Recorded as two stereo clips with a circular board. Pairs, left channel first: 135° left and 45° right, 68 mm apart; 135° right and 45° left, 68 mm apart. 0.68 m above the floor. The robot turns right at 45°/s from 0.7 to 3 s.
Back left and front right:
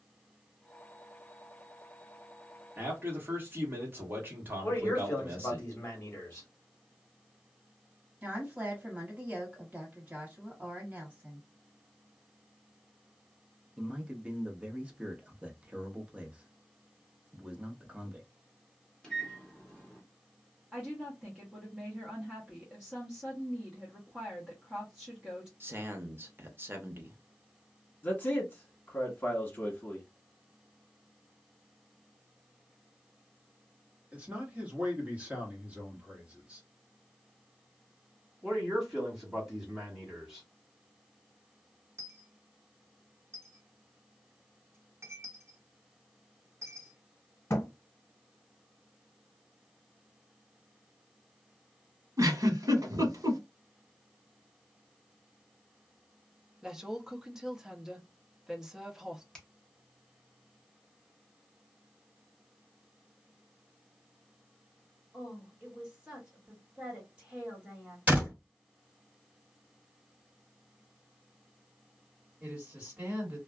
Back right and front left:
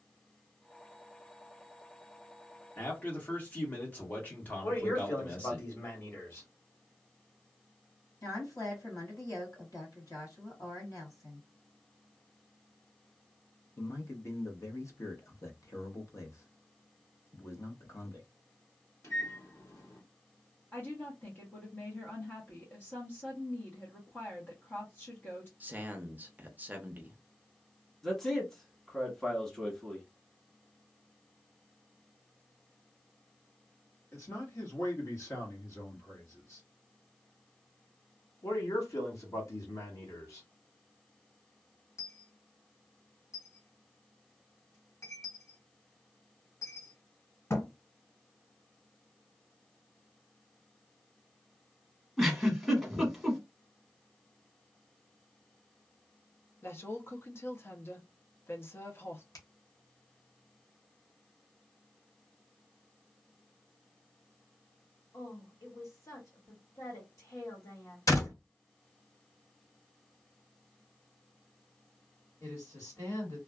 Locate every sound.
2.8 s a man speaking: 100° right, 1.3 m; by 5.6 s 85° right, 1.3 m
4.6 s a man speaking: 170° right, 1.3 m
8.2 s a woman speaking: 110° right, 1.8 m
13.8 s a man speaking: 115° right, 0.8 m
19.0 s a microwave: 150° right, 1.2 m
20.7 s a woman speaking: 115° right, 1.0 m
25.6 s a man speaking: 5° right, 0.6 m
28.0 s a man speaking: 145° left, 1.3 m
34.1 s a man speaking: 110° right, 1.4 m
38.4 s a man speaking: 130° right, 1.7 m
42.0 s a dropped coin: 95° right, 0.7 m
47.5 s a thud: 175° right, 1.3 m
52.2 s a giggle: 45° right, 1.0 m
56.6 s a woman speaking: 125° right, 0.6 m
59.3 s a finger snap: 150° right, 0.9 m
65.1 s a woman speaking: 120° right, 1.7 m
68.1 s a door slam: 110° right, 1.7 m
72.4 s a woman speaking: 110° right, 1.8 m